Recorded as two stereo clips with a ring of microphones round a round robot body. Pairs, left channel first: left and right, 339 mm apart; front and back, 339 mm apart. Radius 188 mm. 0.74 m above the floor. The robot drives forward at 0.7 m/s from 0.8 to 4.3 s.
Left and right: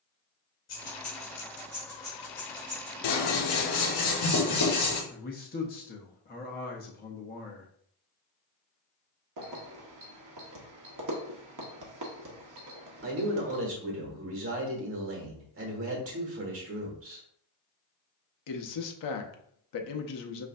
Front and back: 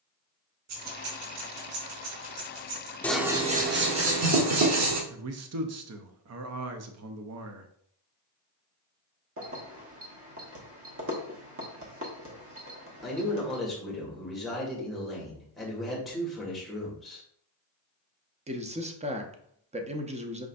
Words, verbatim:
and we stood still, our eyes upon the wire. I knew an honest widow who resided in a lane and who had two furnished rooms. It is this fact that images resemble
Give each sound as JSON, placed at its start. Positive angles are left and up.
{"t": 0.7, "sound": "keys jangling", "azimuth_deg": 140, "distance_m": 1.3}
{"t": 3.0, "sound": "scissors", "azimuth_deg": 85, "distance_m": 0.8}
{"t": 5.1, "sound": "a man speaking", "azimuth_deg": 150, "distance_m": 0.7}
{"t": 9.4, "sound": "keys jangling", "azimuth_deg": -130, "distance_m": 0.9}
{"t": 13.0, "sound": "a man speaking", "azimuth_deg": -90, "distance_m": 1.3}
{"t": 18.5, "sound": "a man speaking", "azimuth_deg": 110, "distance_m": 0.7}